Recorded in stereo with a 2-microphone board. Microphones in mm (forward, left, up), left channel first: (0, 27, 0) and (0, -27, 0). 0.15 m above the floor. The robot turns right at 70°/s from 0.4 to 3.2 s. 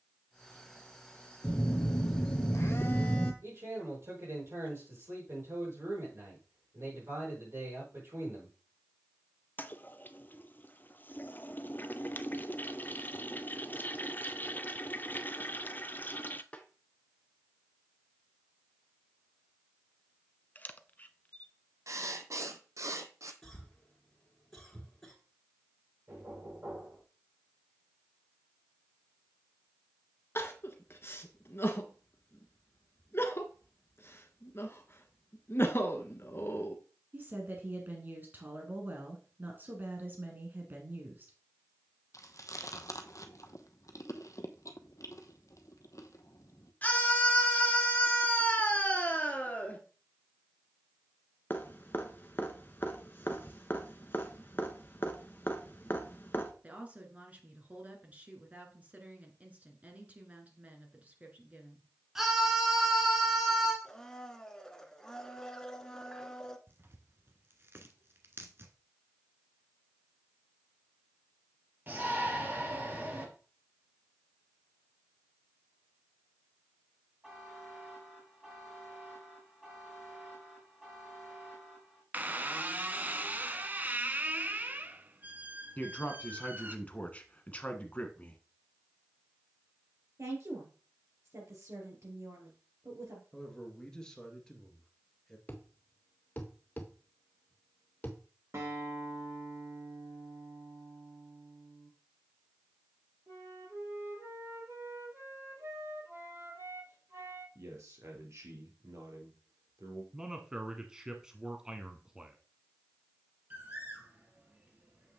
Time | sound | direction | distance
1.4 | a phone buzzing | 35° left | 1.1 m
3.4 | a man speaking | 55° right (ahead or behind) | 6 m
9.6 | a toilet flushing | 40° left (ahead or behind) | 0.5 m
16.5 | a snare drum | 30° left (ahead or behind) | 1.0 m
20.6 | a camera shutter | 35° left (ahead or behind) | 0.6 m
21.9 | writing | 70° right (ahead or behind) | 1.0 m
23.4 | a cough | 10° left (ahead or behind) | 2.5 m
26.1 | knocking | 45° right (ahead or behind) | 7 m
30.4 | crying | 50° left (ahead or behind) | 1.2 m
37.1 | a woman speaking | 35° right (ahead or behind) | 1.5 m
42.1 | chewing | 80° left | 0.9 m
46.8 | a scream | 30° left (ahead or behind) | 2.5 m
51.5 | dripping | 40° left (ahead or behind) | 1.3 m
56.6 | a woman speaking | 25° right (ahead or behind) | 2 m
62.1 | a scream | 5° right (ahead or behind) | 1.4 m
63.8 | a blender | 10° left (ahead or behind) | 0.9 m
66.7 | tearing paper | 45° right (ahead or behind) | 1.2 m
71.9 | a shout | 40° right (ahead or behind) | 3.5 m
77.2 | a buzzer | 15° right (ahead or behind) | 5.5 m
82.1 | a squeak | 30° right (ahead or behind) | 0.6 m
85.8 | a man speaking | 30° left (ahead or behind) | 1.4 m
90.2 | a woman speaking | 65° right (ahead or behind) | 3.5 m
93.3 | a man speaking | 15° left (ahead or behind) | 2 m
95.5 | a thud | 30° left (ahead or behind) | 1.5 m
98.5 | a guitar | 55° right (ahead or behind) | 3 m
103.3 | a flute | 60° right (ahead or behind) | 4 m
107.5 | a man speaking | 65° right (ahead or behind) | 2.5 m
110.1 | a man speaking | 10° right (ahead or behind) | 1.0 m
113.5 | a bird | 35° right (ahead or behind) | 1.6 m